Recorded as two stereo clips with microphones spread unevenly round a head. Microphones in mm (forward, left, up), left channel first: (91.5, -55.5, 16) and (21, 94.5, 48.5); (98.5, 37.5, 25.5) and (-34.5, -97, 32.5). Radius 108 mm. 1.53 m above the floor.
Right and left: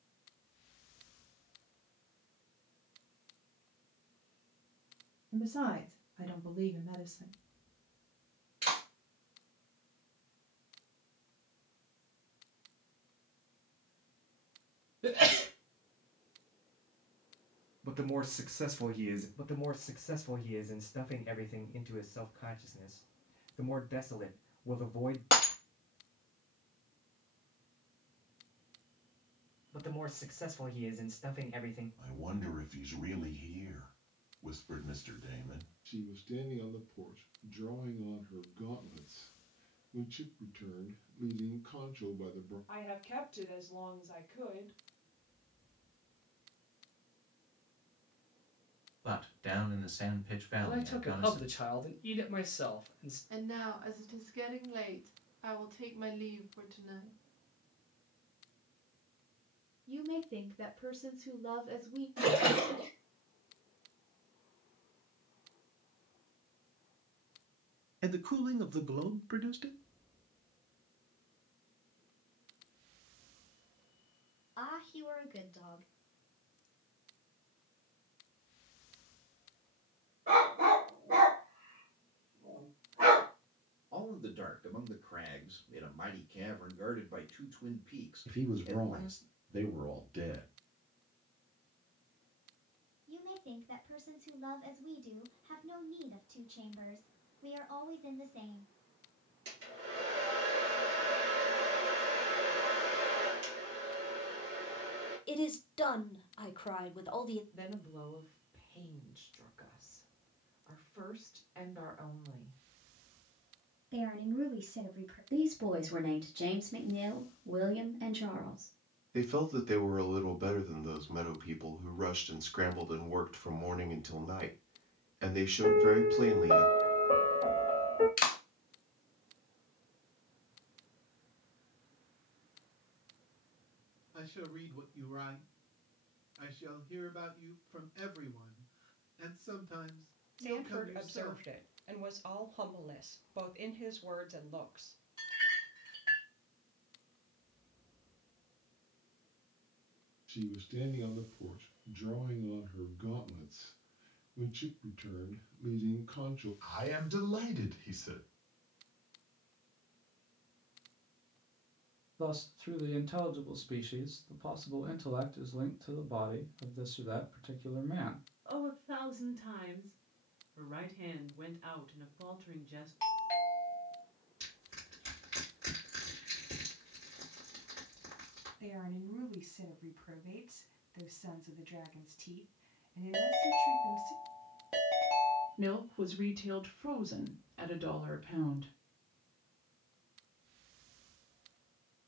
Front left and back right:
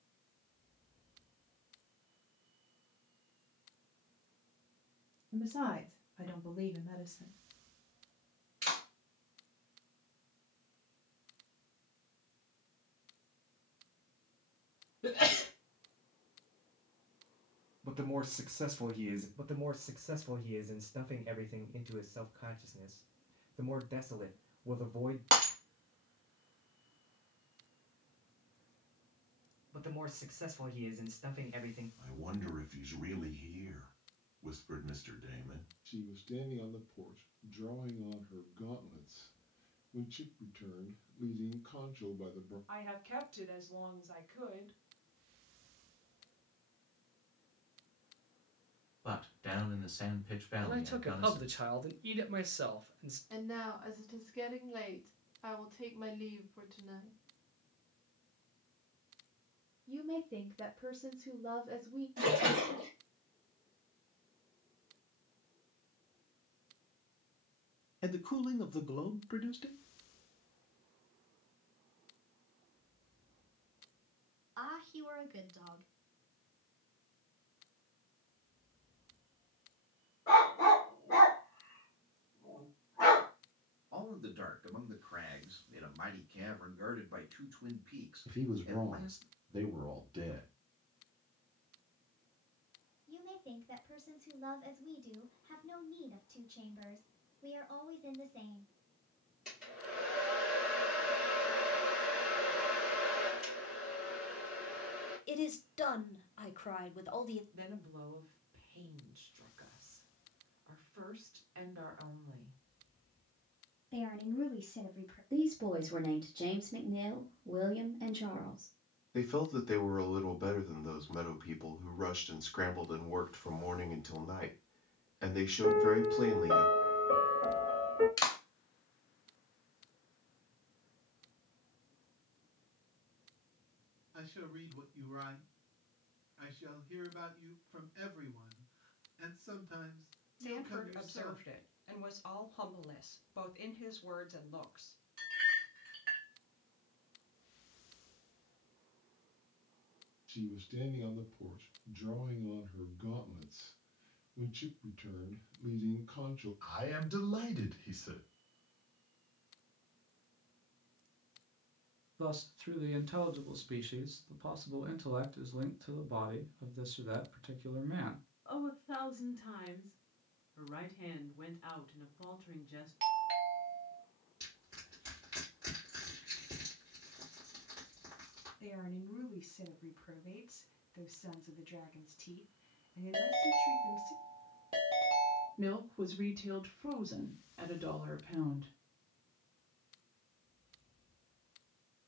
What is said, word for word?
And besides, I don't believe in medicine. But the more successful he is, but the more successful he is in stuffing everything into his self-consciousness, the more desolate will the void. But the more successful he is in stuffing everything. I wonder if he's really here, whispered Mister Damon. She was standing on the porch, drawing on her gauntlets, when Chip returned, leading Concho by the bra. I have kept it as long as I could. But down in the Sand Pitch Valley, and I took it of the child and eat it myself. And, and now, as it is getting late, I will take my leave for tonight. You may think that persons who love as we... And the cooling of the globe produced it? Ah, you are a good dog. All in the dark, among the crags, in a mighty cavern guarded by two twin peaks. If he was wrong, last... they were all dead. You may think that persons who love as we do have no need of two chambers. We are always in the same. It is done, I cried with all the... Then a blow of pain struck us. Our first and our only. They are an unruly set of repro- These boys were named James McNeil, William, and Charles. They felt that they were a little better than those meadow people who rushed and scrambled and worked from morning until night. And they showed very plainly... I shall read what you write. I shall hear about you from everyone. And sometimes you'll come yourself. Sanford observed it, and was all humbleness, both in his words and looks. She was standing on the porch, drawing on her gauntlets, when Chip returned, leading Concho. I am delighted, he said. Thus, through the intelligible species, the possible intellect is linked to the body of this or that particular man. Oh, a thousand times. Her right hand went out in a faltering gesture. They are an unruly set of reprobates, those sons of the dragon's teeth, and unless you treat them... Si- Milk was retailed frozen at a dollar a pound.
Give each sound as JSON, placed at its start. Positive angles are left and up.
{"t": 5.3, "sound": "a woman speaking", "azimuth_deg": 175, "distance_m": 0.7}
{"t": 8.6, "sound": "a clap", "azimuth_deg": 170, "distance_m": 1.8}
{"t": 15.0, "sound": "a sneeze", "azimuth_deg": 95, "distance_m": 0.9}
{"t": 17.8, "sound": "a man speaking", "azimuth_deg": 160, "distance_m": 0.6}
{"t": 19.4, "sound": "a man speaking", "azimuth_deg": -85, "distance_m": 0.5}
{"t": 25.3, "sound": "breaking glass", "azimuth_deg": -115, "distance_m": 1.2}
{"t": 29.7, "sound": "a man speaking", "azimuth_deg": -160, "distance_m": 1.2}
{"t": 32.0, "sound": "a man speaking", "azimuth_deg": 180, "distance_m": 1.0}
{"t": 35.9, "sound": "a man speaking", "azimuth_deg": 105, "distance_m": 1.4}
{"t": 42.7, "sound": "a woman speaking", "azimuth_deg": -130, "distance_m": 1.1}
{"t": 49.0, "sound": "a man speaking", "azimuth_deg": 125, "distance_m": 1.7}
{"t": 50.6, "sound": "a man speaking", "azimuth_deg": -105, "distance_m": 0.6}
{"t": 53.3, "sound": "a woman speaking", "azimuth_deg": 135, "distance_m": 0.9}
{"t": 59.9, "sound": "a woman speaking", "azimuth_deg": 155, "distance_m": 1.5}
{"t": 62.2, "sound": "a splash", "azimuth_deg": 170, "distance_m": 1.7}
{"t": 68.0, "sound": "a man speaking", "azimuth_deg": 105, "distance_m": 0.6}
{"t": 74.6, "sound": "a woman speaking", "azimuth_deg": -135, "distance_m": 0.8}
{"t": 80.3, "sound": "a dog barking", "azimuth_deg": 120, "distance_m": 1.6}
{"t": 83.9, "sound": "a man speaking", "azimuth_deg": -175, "distance_m": 1.0}
{"t": 88.2, "sound": "a man speaking", "azimuth_deg": 160, "distance_m": 0.7}
{"t": 93.1, "sound": "a woman speaking", "azimuth_deg": 150, "distance_m": 1.9}
{"t": 99.5, "sound": "a hair dryer", "azimuth_deg": 135, "distance_m": 1.2}
{"t": 105.3, "sound": "a woman speaking", "azimuth_deg": -5, "distance_m": 0.6}
{"t": 107.5, "sound": "a woman speaking", "azimuth_deg": -160, "distance_m": 1.2}
{"t": 113.9, "sound": "a woman speaking", "azimuth_deg": 110, "distance_m": 2.0}
{"t": 115.3, "sound": "a woman speaking", "azimuth_deg": 155, "distance_m": 1.2}
{"t": 119.1, "sound": "a man speaking", "azimuth_deg": 115, "distance_m": 1.5}
{"t": 125.6, "sound": "a piano", "azimuth_deg": 170, "distance_m": 2.0}
{"t": 128.2, "sound": "a clap", "azimuth_deg": -25, "distance_m": 0.5}
{"t": 134.1, "sound": "a man speaking", "azimuth_deg": 180, "distance_m": 1.1}
{"t": 140.4, "sound": "a woman speaking", "azimuth_deg": 75, "distance_m": 0.7}
{"t": 145.2, "sound": "a clink", "azimuth_deg": 180, "distance_m": 0.8}
{"t": 150.3, "sound": "a man speaking", "azimuth_deg": 170, "distance_m": 1.5}
{"t": 156.6, "sound": "a man speaking", "azimuth_deg": 140, "distance_m": 1.8}
{"t": 162.2, "sound": "a man speaking", "azimuth_deg": -175, "distance_m": 0.6}
{"t": 168.4, "sound": "a woman speaking", "azimuth_deg": 95, "distance_m": 0.9}
{"t": 173.0, "sound": "a doorbell", "azimuth_deg": -130, "distance_m": 0.7}
{"t": 174.4, "sound": "crushing", "azimuth_deg": 150, "distance_m": 1.9}
{"t": 178.6, "sound": "a woman speaking", "azimuth_deg": 90, "distance_m": 1.0}
{"t": 183.1, "sound": "a ringtone", "azimuth_deg": 180, "distance_m": 0.8}
{"t": 185.6, "sound": "a woman speaking", "azimuth_deg": 155, "distance_m": 1.7}